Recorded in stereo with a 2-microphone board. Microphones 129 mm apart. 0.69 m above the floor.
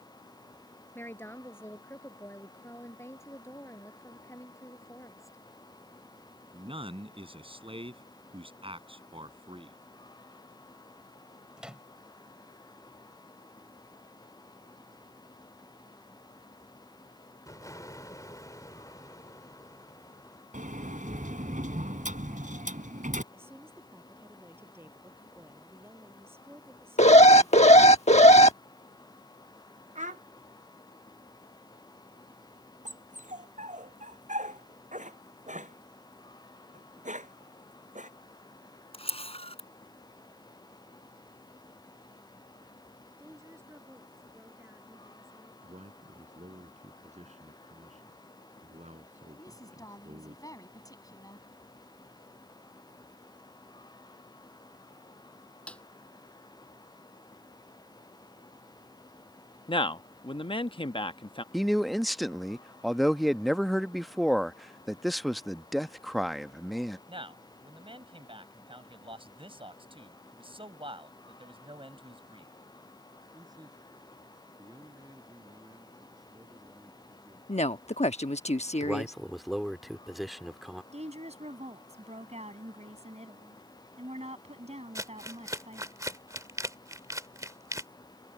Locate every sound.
0.9 s a woman speaking: 15° left (ahead or behind); by 5.4 s 25° left (ahead or behind)
6.5 s a man speaking: 45° right (ahead or behind)
11.6 s a microwave: 5° right (ahead or behind)
17.5 s an explosion: 25° left (ahead or behind)
20.5 s a sliding door: 85° right
23.3 s a woman speaking: 20° right (ahead or behind)
27.0 s an alarm: 55° left (ahead or behind)
29.9 s a child speaking: 70° right (ahead or behind)
32.9 s a dog barking: 70° right (ahead or behind)
38.9 s a camera shutter: 50° left (ahead or behind)
43.2 s a woman speaking: 20° right (ahead or behind)
45.6 s a man speaking: 60° right (ahead or behind)
49.4 s a woman speaking: 25° left (ahead or behind)
55.7 s a snare drum: 10° left (ahead or behind)
59.7 s a man speaking: 40° left (ahead or behind)
61.5 s a man speaking: centre (ahead or behind)
67.1 s a man speaking: 45° right (ahead or behind)
73.3 s a man speaking: 30° right (ahead or behind)
77.5 s a woman speaking: 55° left (ahead or behind)
78.8 s a man speaking: centre (ahead or behind)
80.9 s a woman speaking: 60° right (ahead or behind)
85.0 s crumpling: 25° right (ahead or behind)